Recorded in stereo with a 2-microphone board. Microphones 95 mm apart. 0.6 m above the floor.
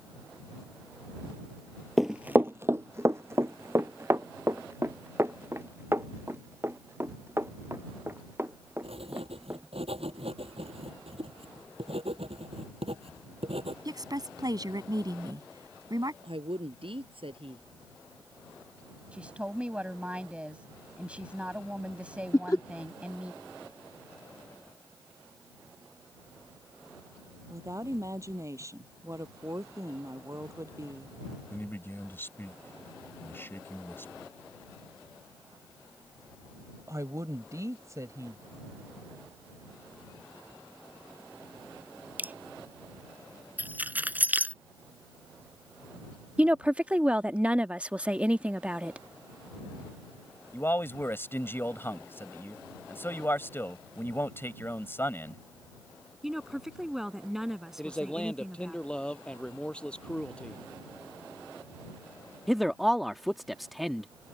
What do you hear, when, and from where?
2.0 s running footsteps: centre (ahead or behind); by 9.6 s 25° right (ahead or behind)
8.8 s writing: 85° right
13.8 s a woman speaking: 40° right (ahead or behind)
16.2 s a woman speaking: 70° right (ahead or behind)
19.1 s a woman speaking: 15° right (ahead or behind)
22.3 s laughter: 35° left (ahead or behind)
27.5 s a woman speaking: 35° right (ahead or behind)
31.5 s a man speaking: 25° left (ahead or behind)
36.9 s a woman speaking: 35° right (ahead or behind)
42.2 s dripping: 15° right (ahead or behind)
43.6 s keys jangling: 20° right (ahead or behind)
46.4 s a woman speaking: 15° right (ahead or behind)
50.5 s a man speaking: 25° left (ahead or behind)
56.2 s a woman speaking: 5° right (ahead or behind)
57.8 s a man speaking: 10° left (ahead or behind)
62.5 s a man speaking: centre (ahead or behind)